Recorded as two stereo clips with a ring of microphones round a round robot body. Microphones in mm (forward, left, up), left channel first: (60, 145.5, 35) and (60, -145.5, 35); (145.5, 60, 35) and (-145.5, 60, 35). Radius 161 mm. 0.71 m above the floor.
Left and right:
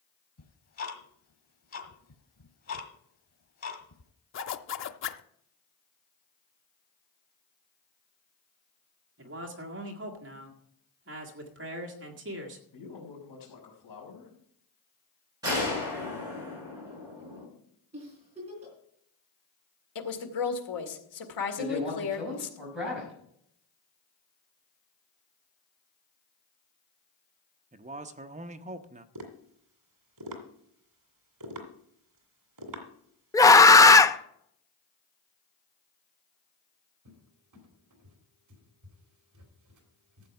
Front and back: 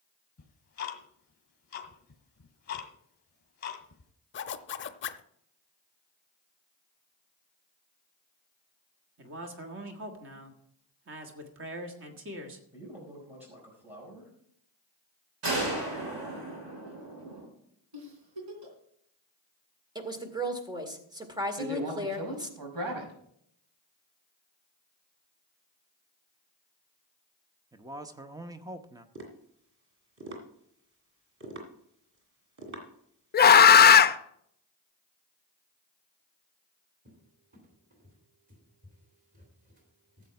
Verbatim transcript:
It was her only hope now, as with prayers and tears. You don't look much like a flower. It was the girl's voice, surprisingly Did they clear. Want to kill us or Brad? It was her only hope now.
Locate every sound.
0.4 s ticking: 55° left, 1.9 m
4.3 s a zipper: 45° left, 0.7 m
9.2 s a man speaking: 135° right, 1.7 m
12.7 s a man speaking: 110° left, 4.5 m
15.4 s a gunshot: 170° right, 8 m
17.9 s a giggle: 160° right, 3.5 m
19.9 s a woman speaking: 105° left, 2 m
21.6 s a man speaking: straight behind, 5.5 m
27.7 s a man speaking: 120° right, 0.7 m
29.1 s tapping: 125° right, 2.0 m
33.3 s a scream: 20° left, 0.8 m
37.0 s a cupboard door: 120° right, 2.5 m